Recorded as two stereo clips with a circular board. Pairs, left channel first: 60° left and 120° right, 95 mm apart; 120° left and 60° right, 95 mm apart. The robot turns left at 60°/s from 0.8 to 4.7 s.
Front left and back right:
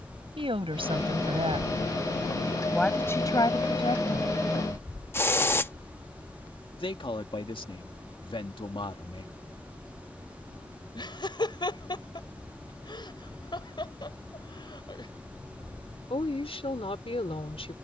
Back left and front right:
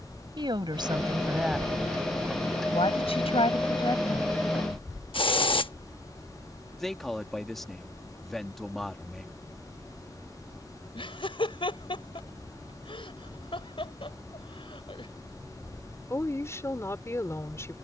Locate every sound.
0.4 s a woman speaking: 100° right; by 4.3 s 50° left
5.1 s a hiss: 120° left
6.8 s a man speaking: 35° left
10.9 s laughter: 95° left
16.1 s a woman speaking: 60° left